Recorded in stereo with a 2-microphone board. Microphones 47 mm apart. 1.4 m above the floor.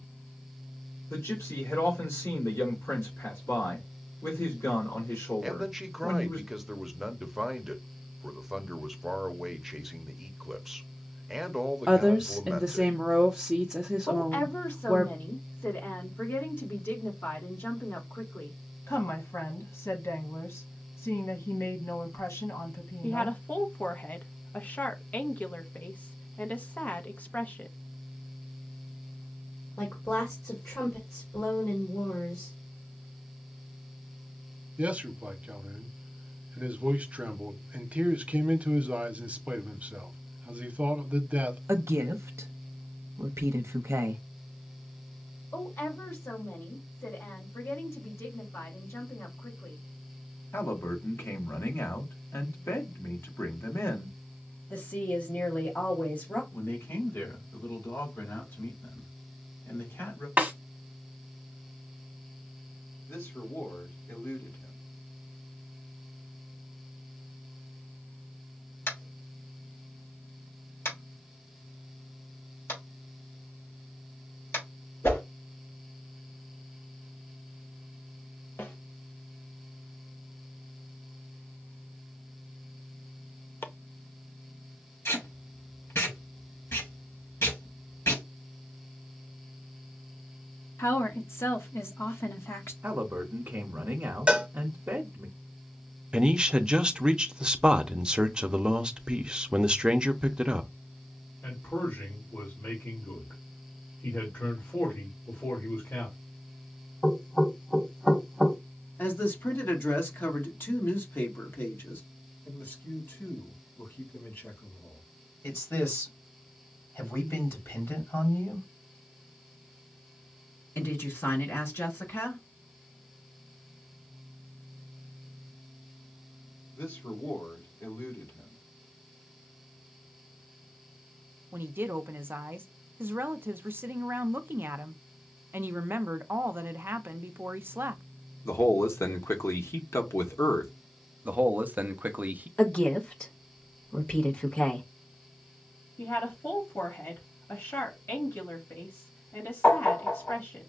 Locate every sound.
1.1 s a man speaking: 70° left (ahead or behind), 3 m
5.4 s a man speaking: 5° right (ahead or behind), 0.7 m
11.9 s a woman speaking: 10° right (ahead or behind), 0.7 m
14.1 s a woman speaking: 50° left (ahead or behind), 1.6 m
18.9 s a woman speaking: 90° left, 1.5 m
23.0 s a woman speaking: 35° left (ahead or behind), 0.7 m
29.8 s a woman speaking: 75° left (ahead or behind), 1.6 m
34.8 s a man speaking: 25° right (ahead or behind), 0.7 m
41.7 s a woman speaking: 70° right (ahead or behind), 0.7 m
45.5 s a woman speaking: 70° left (ahead or behind), 2.5 m
50.5 s a man speaking: 60° left (ahead or behind), 1.2 m
54.7 s a woman speaking: 50° left (ahead or behind), 2.5 m
56.5 s a man speaking: 55° left (ahead or behind), 3 m
60.4 s a snare drum: 40° right (ahead or behind), 1.3 m
63.1 s a man speaking: 75° left (ahead or behind), 3.5 m
68.9 s tapping: 65° left (ahead or behind), 2.5 m
75.0 s a whoosh: 65° left (ahead or behind), 4 m
78.6 s a snare drum: 55° left (ahead or behind), 1.7 m
83.6 s chopping: 55° left (ahead or behind), 0.6 m
85.0 s tape being pulled: 70° left (ahead or behind), 3 m
90.8 s a woman speaking: 65° left (ahead or behind), 1.1 m
92.8 s a man speaking: 50° right (ahead or behind), 0.8 m
94.3 s a cowbell: 20° right (ahead or behind), 0.8 m
96.1 s a man speaking: 15° right (ahead or behind), 0.6 m
101.4 s a man speaking: 50° left (ahead or behind), 2.5 m
107.0 s knocking: 20° left (ahead or behind), 0.9 m
109.0 s a man speaking: 55° left (ahead or behind), 1.6 m
112.5 s a man speaking: 45° left (ahead or behind), 2.5 m
115.4 s a man speaking: 65° left (ahead or behind), 2.5 m
120.8 s a woman speaking: 70° left (ahead or behind), 4 m
126.8 s a man speaking: 75° left (ahead or behind), 3.5 m
131.5 s a woman speaking: 55° right (ahead or behind), 0.6 m
138.4 s a man speaking: 70° left (ahead or behind), 1.0 m
141.2 s a man speaking: 35° right (ahead or behind), 0.6 m
142.6 s a woman speaking: 35° left (ahead or behind), 1.3 m
146.0 s a woman speaking: 75° left (ahead or behind), 3.5 m
149.6 s tapping: 60° left (ahead or behind), 4 m